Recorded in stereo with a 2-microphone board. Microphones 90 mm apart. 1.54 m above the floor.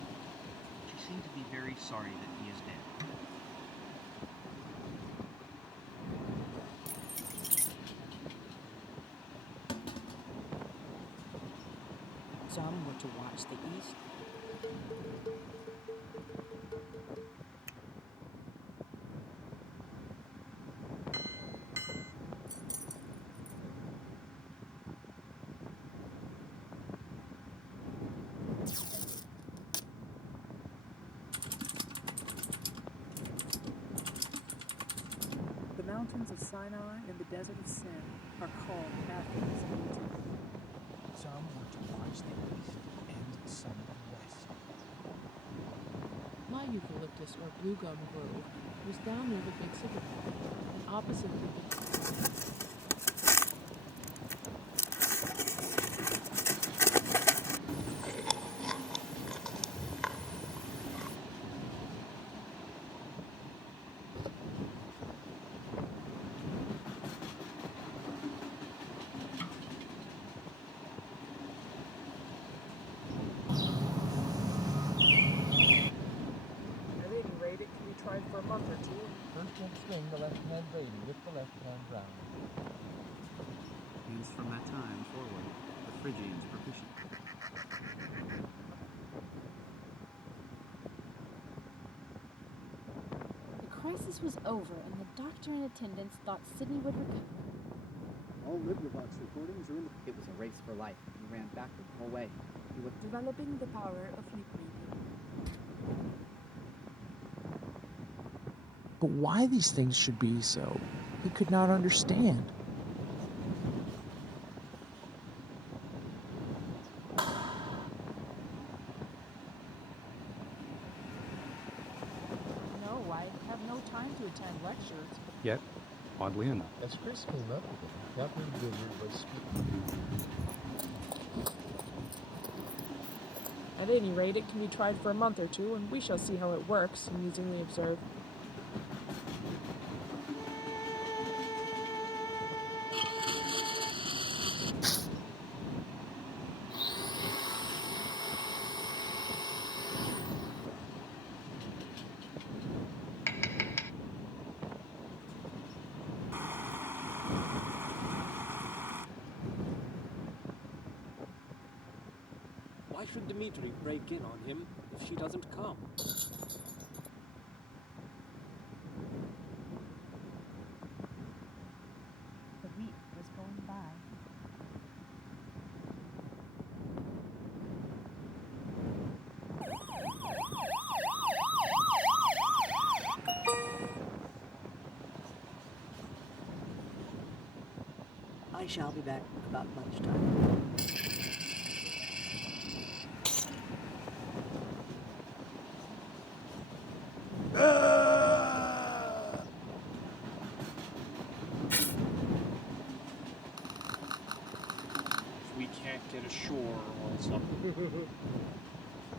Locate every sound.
0.9 s a man speaking: 10° right (ahead or behind); by 2.9 s centre (ahead or behind)
3.0 s a snare drum: 40° right (ahead or behind)
6.9 s keys jangling: 5° left (ahead or behind)
9.7 s a clunk: 80° left
12.5 s a man speaking: 70° left (ahead or behind)
14.2 s dishes clattering: 60° left (ahead or behind)
17.7 s a finger snap: 30° right (ahead or behind)
21.1 s a clink: 30° right (ahead or behind)
22.5 s keys jangling: 50° right (ahead or behind)
28.7 s tape being pulled: 50° left (ahead or behind)
31.3 s typing on a keyboard: 75° right (ahead or behind)
35.8 s a woman speaking: 25° left (ahead or behind)
41.2 s a man speaking: centre (ahead or behind)
46.5 s a woman speaking: 75° right (ahead or behind)
51.7 s crumpling: 30° left (ahead or behind)
57.7 s chewing: 10° left (ahead or behind)
64.2 s a door slam: 65° right (ahead or behind)
69.4 s a snare drum: 20° left (ahead or behind)
73.5 s a bird: 45° right (ahead or behind)
77.0 s a woman speaking: 35° left (ahead or behind)
79.3 s a woman speaking: 80° right
84.1 s a man speaking: 25° right (ahead or behind)
87.0 s laughter: 40° right (ahead or behind)
93.6 s a woman speaking: 75° right (ahead or behind)
98.4 s a man speaking: 40° left (ahead or behind)
100.1 s a man speaking: 15° right (ahead or behind)
103.0 s a woman speaking: 25° right (ahead or behind)
105.5 s a door slam: 55° right (ahead or behind)
109.0 s a man speaking: 45° right (ahead or behind)
117.2 s a clap: 75° right (ahead or behind)
122.7 s a woman speaking: 55° right (ahead or behind)
125.4 s a man speaking: 15° right (ahead or behind)
126.8 s a man speaking: 65° right (ahead or behind)
129.5 s running footsteps: 30° right (ahead or behind); by 133.6 s 65° right (ahead or behind)
133.8 s a woman speaking: 65° left (ahead or behind)
140.3 s a violin: 35° left (ahead or behind)
142.9 s a blender: 75° right (ahead or behind)
144.8 s tearing paper: centre (ahead or behind)
146.7 s a blender: 50° left (ahead or behind)
153.3 s tapping: 30° left (ahead or behind)
156.3 s crushing: 25° right (ahead or behind)
162.9 s a man speaking: 80° left
166.0 s a bell: 75° right (ahead or behind)
172.6 s a woman speaking: 5° left (ahead or behind)
179.6 s a siren: 20° right (ahead or behind); by 183.2 s 10° right (ahead or behind)
183.2 s an alarm: 20° right (ahead or behind)
188.5 s a man speaking: centre (ahead or behind)
190.8 s a dropped coin: 10° right (ahead or behind)
193.2 s breaking glass: 10° left (ahead or behind)
197.5 s a shout: 55° left (ahead or behind)
201.7 s tearing paper: 25° left (ahead or behind)
203.6 s a squeak: 50° right (ahead or behind)
205.4 s a man speaking: 10° right (ahead or behind)
207.5 s laughter: 55° right (ahead or behind)